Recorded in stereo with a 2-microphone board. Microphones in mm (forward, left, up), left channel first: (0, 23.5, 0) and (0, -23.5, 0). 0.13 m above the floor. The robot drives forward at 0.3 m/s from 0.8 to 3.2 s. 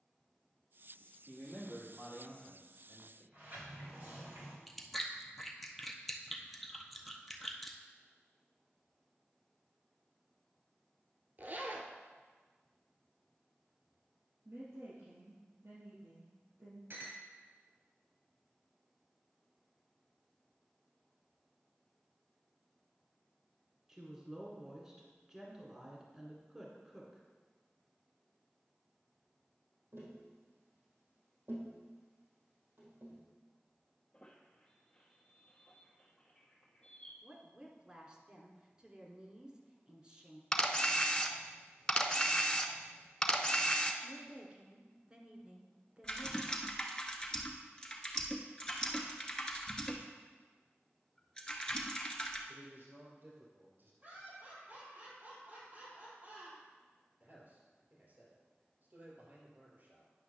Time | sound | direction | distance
1.3 | a man speaking | 55° right (ahead or behind) | 3.5 m
3.3 | a sliding door | 40° right (ahead or behind) | 3.5 m
4.7 | chewing | 5° left (ahead or behind) | 0.9 m
11.4 | a zipper | 45° right (ahead or behind) | 1.0 m
14.4 | a woman speaking | 65° right (ahead or behind) | 3.5 m
16.9 | a clink | 55° right (ahead or behind) | 1.9 m
23.9 | a woman speaking | 10° right (ahead or behind) | 1.6 m
29.9 | tapping | 55° right (ahead or behind) | 3.5 m
34.1 | a squeak | 25° left (ahead or behind) | 1.8 m
37.2 | a woman speaking | 20° right (ahead or behind) | 1.6 m
40.5 | a camera shutter | 20° left (ahead or behind) | 0.7 m
44.0 | a woman speaking | 25° right (ahead or behind) | 1.3 m
46.0 | typing on a keyboard | 20° left (ahead or behind) | 1.1 m
52.5 | a man speaking | 50° right (ahead or behind) | 2.5 m
54.0 | laughter | 35° right (ahead or behind) | 4 m
57.2 | a man speaking | 40° right (ahead or behind) | 3 m